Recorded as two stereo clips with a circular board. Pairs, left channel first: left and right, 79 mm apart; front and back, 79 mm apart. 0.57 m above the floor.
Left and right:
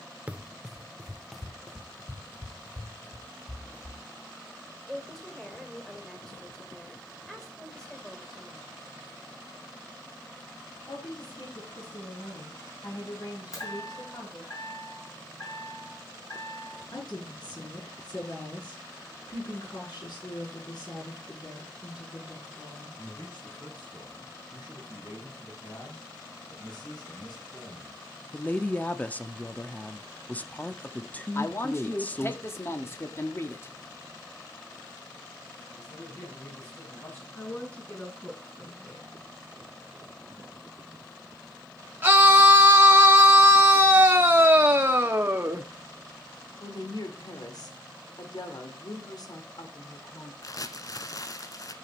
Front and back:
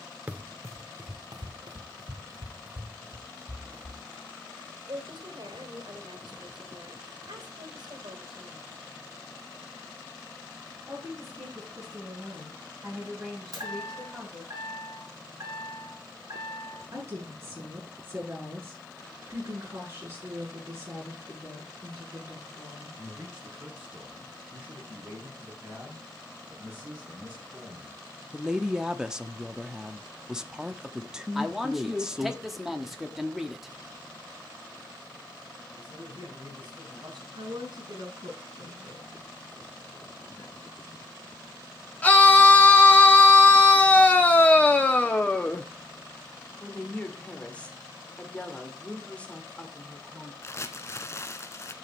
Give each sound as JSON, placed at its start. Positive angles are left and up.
{"t": 0.3, "sound": "running footsteps", "azimuth_deg": -140, "distance_m": 0.5}
{"t": 4.9, "sound": "a woman speaking", "azimuth_deg": 170, "distance_m": 2.5}
{"t": 10.9, "sound": "a woman speaking", "azimuth_deg": 120, "distance_m": 4.5}
{"t": 13.5, "sound": "a chime", "azimuth_deg": 140, "distance_m": 4.5}
{"t": 16.9, "sound": "a woman speaking", "azimuth_deg": 120, "distance_m": 7.0}
{"t": 23.0, "sound": "a man speaking", "azimuth_deg": 115, "distance_m": 5.5}
{"t": 28.3, "sound": "a woman speaking", "azimuth_deg": 115, "distance_m": 0.6}
{"t": 31.4, "sound": "a man speaking", "azimuth_deg": 95, "distance_m": 1.2}
{"t": 35.7, "sound": "a man speaking", "azimuth_deg": 150, "distance_m": 6.0}
{"t": 37.3, "sound": "a woman speaking", "azimuth_deg": 160, "distance_m": 6.5}
{"t": 42.0, "sound": "a scream", "azimuth_deg": -55, "distance_m": 0.8}
{"t": 46.6, "sound": "a woman speaking", "azimuth_deg": 70, "distance_m": 2.0}
{"t": 50.4, "sound": "crumpling", "azimuth_deg": 50, "distance_m": 1.0}